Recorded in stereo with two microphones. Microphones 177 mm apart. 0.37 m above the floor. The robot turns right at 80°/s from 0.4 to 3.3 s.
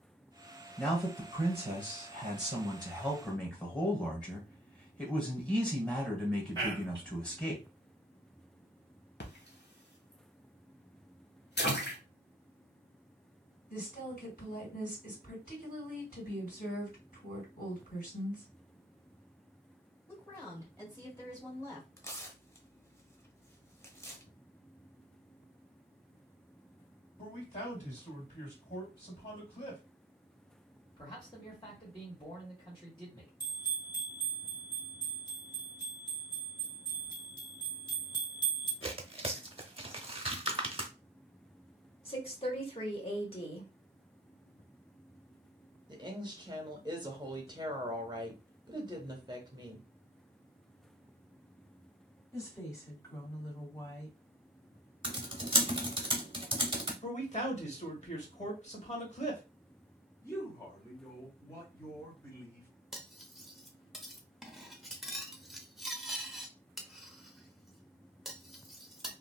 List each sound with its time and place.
0.8 s a man speaking: 165° left, 1.3 m; by 7.5 s 10° left, 1.3 m
6.5 s a man speaking: 25° left (ahead or behind), 1.8 m
9.2 s a splash: 65° left (ahead or behind), 0.8 m
13.7 s a woman speaking: 55° left (ahead or behind), 2.5 m
20.1 s a woman speaking: 15° left (ahead or behind), 1.6 m
22.0 s tearing paper: 15° left (ahead or behind), 0.6 m
27.2 s a man speaking: 45° left (ahead or behind), 2.5 m
31.0 s a man speaking: 25° left (ahead or behind), 1.4 m
33.4 s a bell: 25° left (ahead or behind), 1.1 m
38.8 s tearing paper: 30° right (ahead or behind), 0.6 m
42.0 s a woman speaking: 30° left (ahead or behind), 1.0 m
45.9 s a woman speaking: 25° right (ahead or behind), 0.8 m
52.3 s a woman speaking: 20° left (ahead or behind), 1.8 m
55.0 s typing on a keyboard: 25° right (ahead or behind), 0.7 m
57.0 s a man speaking: 40° left (ahead or behind), 1.0 m
60.2 s a man speaking: 15° left (ahead or behind), 1.0 m
62.9 s cutlery clinking: centre (ahead or behind), 0.6 m